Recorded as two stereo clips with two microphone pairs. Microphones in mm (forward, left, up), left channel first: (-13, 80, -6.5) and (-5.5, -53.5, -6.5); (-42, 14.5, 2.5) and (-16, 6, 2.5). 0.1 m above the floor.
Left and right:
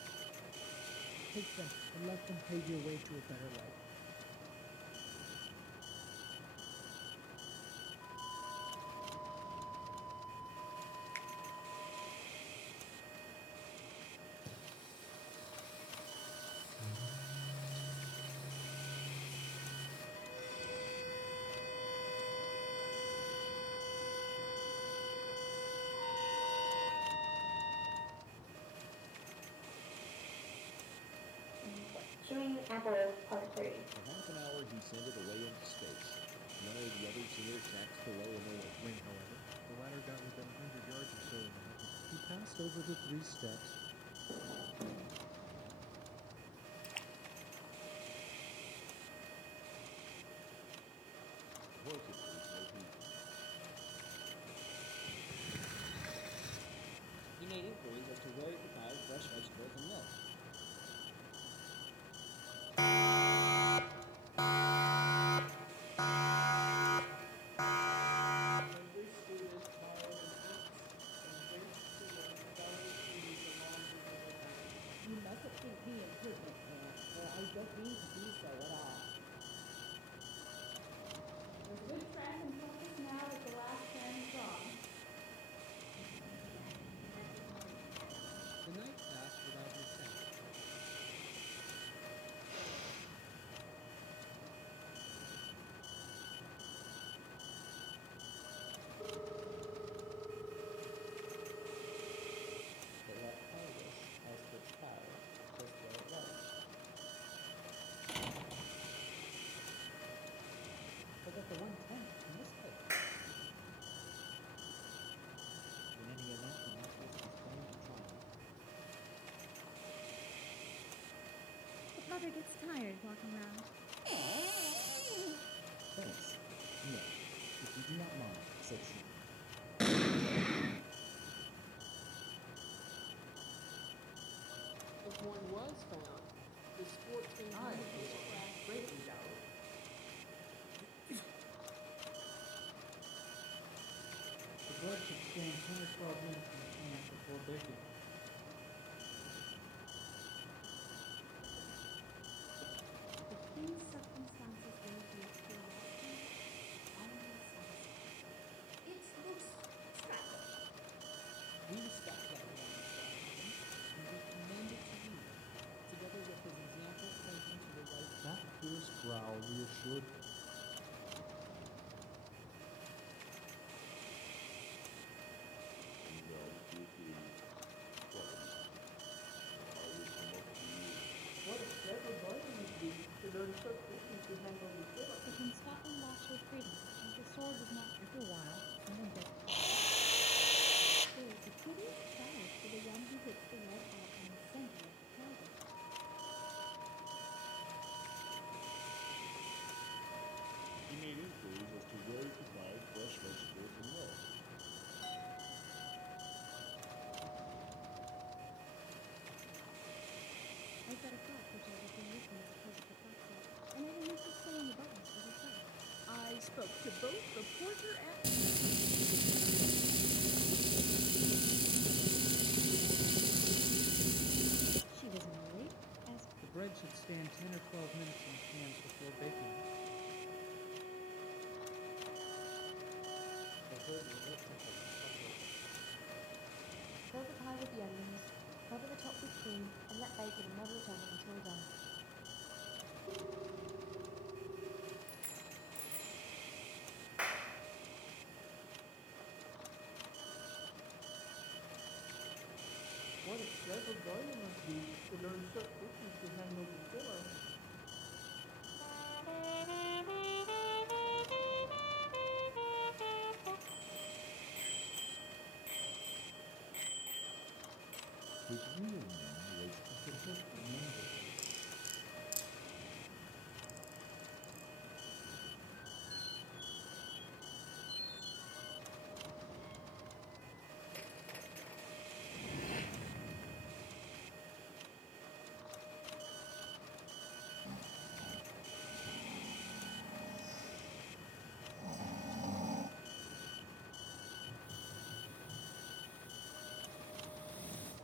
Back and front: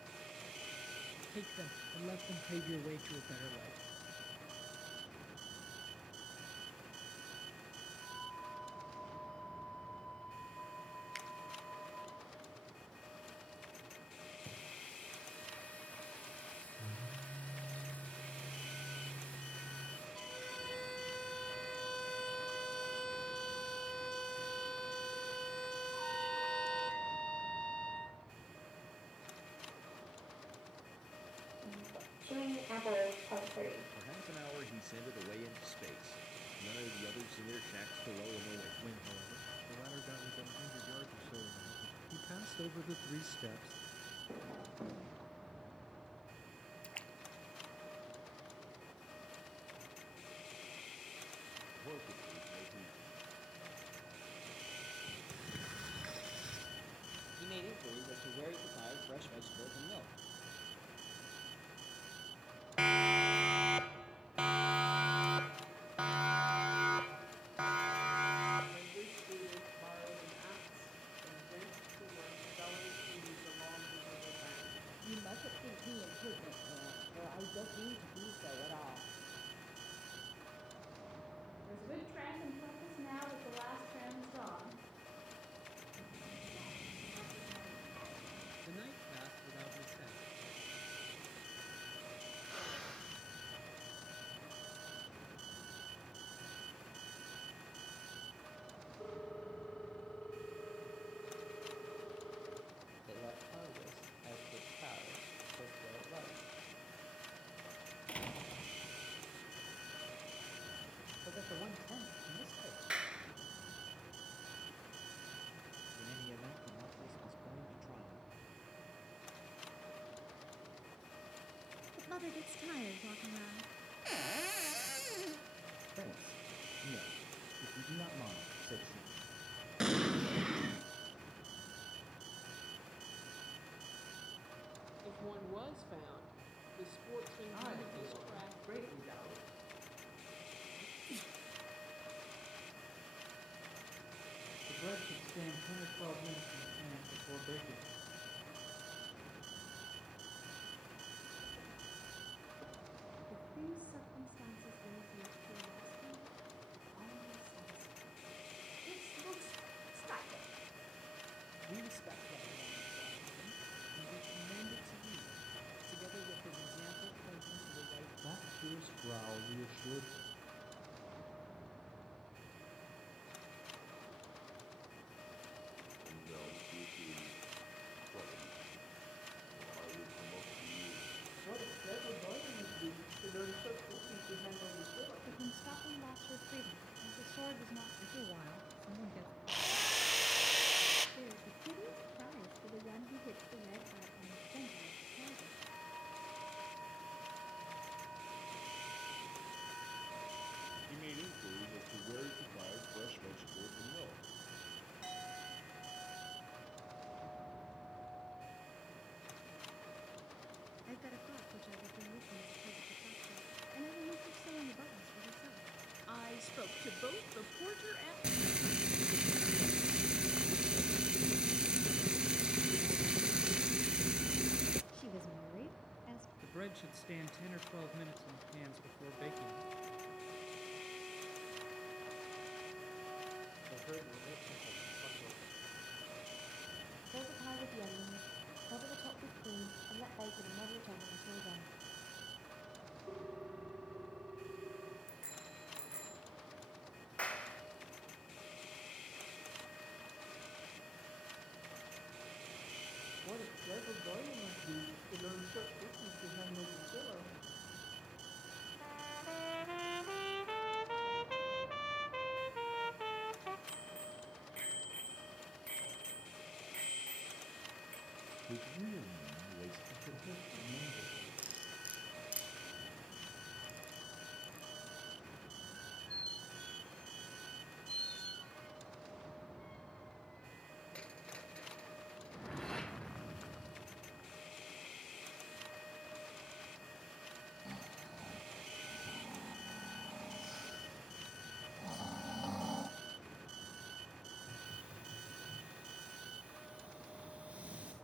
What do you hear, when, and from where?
1.3 s a man speaking: 60° right, 1.2 m
8.0 s a flute: straight behind, 2 m
11.2 s a finger snap: 110° left, 0.9 m
14.4 s singing: 150° left, 9.5 m
20.1 s a violin: 95° left, 3 m
25.9 s a trumpet: 120° left, 3 m
31.6 s chewing: 10° right, 3 m
34.0 s a man speaking: 80° right, 1.5 m
38.8 s a man speaking: 5° right, 1.1 m
42.1 s a man speaking: 75° right, 1.3 m
44.3 s tapping: 30° right, 8 m
46.8 s a splash: 170° left, 0.6 m
51.8 s a man speaking: 35° right, 2.5 m
55.1 s a sliding door: 10° right, 1.9 m
57.4 s a man speaking: 60° left, 3 m
62.8 s a siren: 40° left, 2 m; by 68.6 s 25° left, 6 m
68.7 s a woman speaking: 75° right, 7.5 m
75.0 s a woman speaking: 80° right, 2.5 m
81.7 s a woman speaking: 40° left, 9.5 m
85.9 s a child speaking: 75° left, 7.5 m
88.6 s a man speaking: 70° right, 1.6 m
92.5 s a drill: 105° right, 9.5 m
99.0 s a ringtone: straight behind, 1.5 m
103.1 s a man speaking: 100° right, 4 m
108.1 s a door slam: straight behind, 1.6 m
111.2 s a man speaking: 55° left, 5 m
112.9 s a clap: 30° right, 1.3 m
116.0 s a man speaking: 95° right, 2.5 m
122.0 s a woman speaking: 25° left, 1.2 m
124.0 s a cupboard door: 120° right, 0.9 m
126.0 s a man speaking: 55° right, 4.5 m
129.8 s an explosion: 20° left, 1.1 m
135.0 s a woman speaking: 35° left, 3.5 m
137.5 s a man speaking: 15° right, 10 m
140.8 s a sneeze: 135° right, 1.2 m
144.7 s a man speaking: 130° left, 4.5 m
151.4 s a thud: 110° left, 8 m
153.3 s a woman speaking: 15° left, 5.5 m
158.8 s a woman speaking: 80° right, 5 m
161.7 s a man speaking: 55° left, 3 m
168.2 s a man speaking: 15° left, 3.5 m
176.0 s a man speaking: 115° left, 3.5 m
181.4 s a woman speaking: 160° left, 9 m
185.3 s a woman speaking: 120° left, 3 m
188.0 s a man speaking: 15° right, 1.5 m
189.5 s a drill: 70° left, 2 m
191.2 s a woman speaking: 130° left, 2 m
195.7 s a flute: 45° left, 3 m
200.9 s a man speaking: 80° right, 3 m
205.0 s a clink: 35° left, 5 m
210.9 s a woman speaking: 80° right, 1.4 m
216.1 s a woman speaking: 75° left, 1.4 m
218.2 s frying: 65° right, 0.6 m
224.9 s a woman speaking: 120° left, 2.5 m
226.4 s a man speaking: 70° left, 1.6 m
229.1 s a flute: 70° left, 5.5 m
233.7 s a man speaking: 110° left, 4 m
237.1 s a woman speaking: 5° right, 4.5 m
243.1 s a ringtone: 50° right, 3.5 m
245.1 s a bicycle bell: 90° right, 5 m
247.2 s a clap: 170° right, 4.5 m
253.2 s a woman speaking: 20° left, 5 m
258.8 s a trumpet: 65° left, 1.1 m
263.7 s a bicycle bell: 135° left, 8 m
268.5 s a man speaking: 75° right, 2 m
269.9 s a man speaking: 20° left, 4 m
271.4 s cutlery clinking: 40° right, 4 m
275.7 s a squeak: 165° left, 1.0 m
282.2 s a whoosh: 90° left, 3.5 m
287.6 s snoring: 105° right, 1.6 m
294.5 s a hiss: 15° left, 4.5 m